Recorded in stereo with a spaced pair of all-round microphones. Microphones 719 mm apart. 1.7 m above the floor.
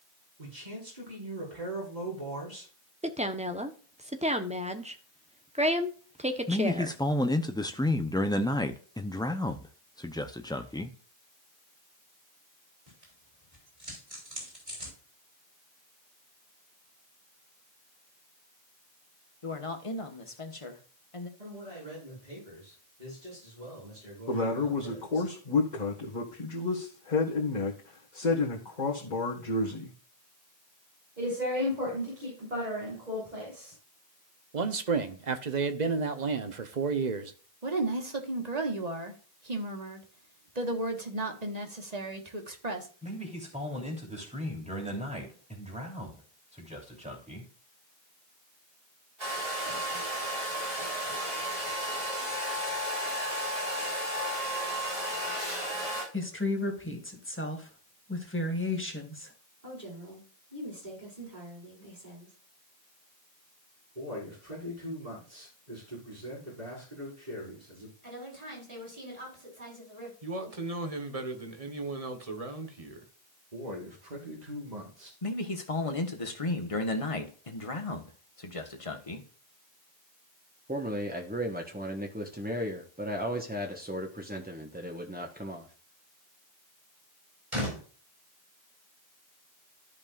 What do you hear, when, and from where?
0.4 s a man speaking: 80° right, 5 m
3.0 s a woman speaking: 10° right (ahead or behind), 1.0 m
6.5 s a man speaking: 5° left (ahead or behind), 0.6 m
12.9 s tearing paper: 50° right (ahead or behind), 3.5 m
19.4 s a woman speaking: 45° left (ahead or behind), 1.5 m
21.4 s a man speaking: 70° right (ahead or behind), 5.5 m
24.3 s a man speaking: 80° left, 1.8 m
31.2 s a woman speaking: 80° right, 4 m
34.5 s a man speaking: 75° right (ahead or behind), 1.0 m
37.6 s a woman speaking: 65° right (ahead or behind), 1.6 m
43.0 s a man speaking: 10° right (ahead or behind), 3 m
49.2 s a hair dryer: 70° right (ahead or behind), 3.5 m
56.1 s a woman speaking: 15° left (ahead or behind), 1.8 m
59.6 s a woman speaking: 85° right, 5.5 m
64.0 s a man speaking: 80° right, 5 m
68.0 s a woman speaking: 55° right (ahead or behind), 5 m
70.2 s a man speaking: 55° right (ahead or behind), 1.5 m
73.5 s a man speaking: 70° right (ahead or behind), 1.8 m
75.2 s a man speaking: 50° left (ahead or behind), 1.4 m
80.7 s a man speaking: 15° right (ahead or behind), 1.0 m
87.5 s a door slam: 60° right (ahead or behind), 6.5 m